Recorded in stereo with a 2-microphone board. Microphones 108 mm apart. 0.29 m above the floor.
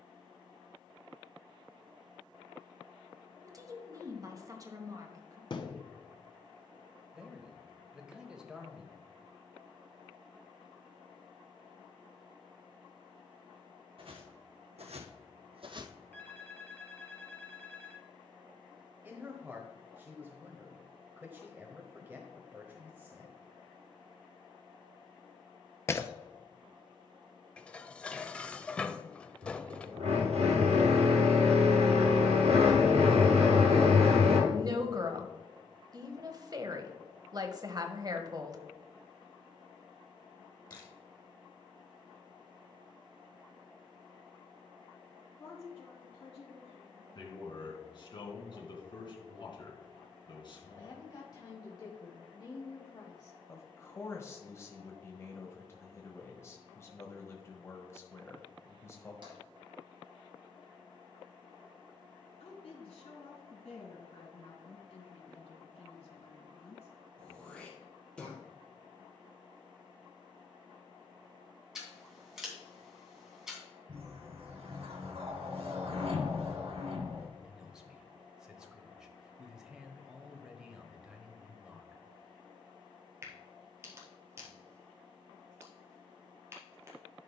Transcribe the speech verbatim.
What do you mean by such a remark? Verily, the kindest darling. In her heart, she was wondering, could she ever forget what Bertram had said? No girl, even a fairy, likes to have her hair pulled. They were stones of the first water, though small. I haven't got time to dicker. Name your price. Of course Lucy would be made over to the Hideaways, whose mother lived in Warwick Square, and whose father... I bid to show off the bear, cried Malcolm, entering into the King's mind at once. He knows me, said Scrooge, with his hand already on the dining-room lock.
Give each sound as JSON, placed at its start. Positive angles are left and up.
{"t": 3.4, "sound": "a woman speaking", "side_deg": -30, "distance_m": 1.3}
{"t": 5.5, "sound": "a thud", "side_deg": 45, "distance_m": 0.9}
{"t": 7.1, "sound": "a man speaking", "side_deg": -5, "distance_m": 1.2}
{"t": 14.0, "sound": "footsteps", "side_deg": -55, "distance_m": 1.5}
{"t": 16.1, "sound": "a phone ringing", "side_deg": 15, "distance_m": 1.5}
{"t": 19.0, "sound": "a man speaking", "side_deg": -15, "distance_m": 1.1}
{"t": 25.9, "sound": "breaking glass", "side_deg": 25, "distance_m": 0.6}
{"t": 27.6, "sound": "dishes clattering", "side_deg": 10, "distance_m": 0.6}
{"t": 29.4, "sound": "a drill", "side_deg": -75, "distance_m": 3.0}
{"t": 34.5, "sound": "a woman speaking", "side_deg": -35, "distance_m": 1.1}
{"t": 40.7, "sound": "a camera shutter", "side_deg": 30, "distance_m": 1.9}
{"t": 45.4, "sound": "a woman speaking", "side_deg": 60, "distance_m": 3.0}
{"t": 47.1, "sound": "a man speaking", "side_deg": 45, "distance_m": 2.5}
{"t": 50.8, "sound": "a woman speaking", "side_deg": 40, "distance_m": 1.7}
{"t": 53.5, "sound": "a man speaking", "side_deg": 25, "distance_m": 1.2}
{"t": 59.2, "sound": "tapping", "side_deg": -45, "distance_m": 3.5}
{"t": 62.4, "sound": "a woman speaking", "side_deg": 70, "distance_m": 3.0}
{"t": 67.2, "sound": "throat clearing", "side_deg": 10, "distance_m": 3.0}
{"t": 71.8, "sound": "scissors", "side_deg": -5, "distance_m": 3.0}
{"t": 73.9, "sound": "a whoosh", "side_deg": -65, "distance_m": 2.5}
{"t": 77.4, "sound": "a man speaking", "side_deg": -5, "distance_m": 1.2}
{"t": 83.2, "sound": "a crack", "side_deg": -25, "distance_m": 2.5}